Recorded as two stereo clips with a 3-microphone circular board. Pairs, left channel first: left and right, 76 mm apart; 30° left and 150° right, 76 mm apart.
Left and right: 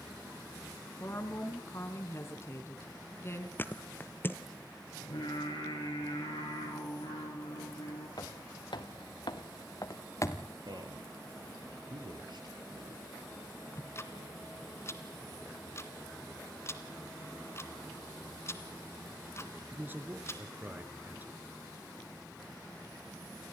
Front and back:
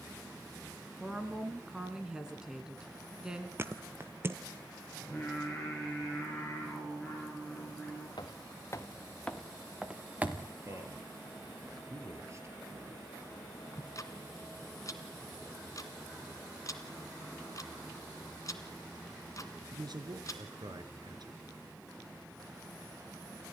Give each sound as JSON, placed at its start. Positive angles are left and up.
{"t": 1.0, "sound": "a woman speaking", "azimuth_deg": 135, "distance_m": 2.5}
{"t": 3.6, "sound": "a thud", "azimuth_deg": 155, "distance_m": 1.2}
{"t": 5.0, "sound": "singing", "azimuth_deg": 115, "distance_m": 9.5}
{"t": 8.2, "sound": "footsteps", "azimuth_deg": 55, "distance_m": 1.9}
{"t": 10.7, "sound": "a man speaking", "azimuth_deg": -100, "distance_m": 4.0}
{"t": 13.7, "sound": "ticking", "azimuth_deg": 50, "distance_m": 1.8}
{"t": 19.7, "sound": "a man speaking", "azimuth_deg": -150, "distance_m": 2.5}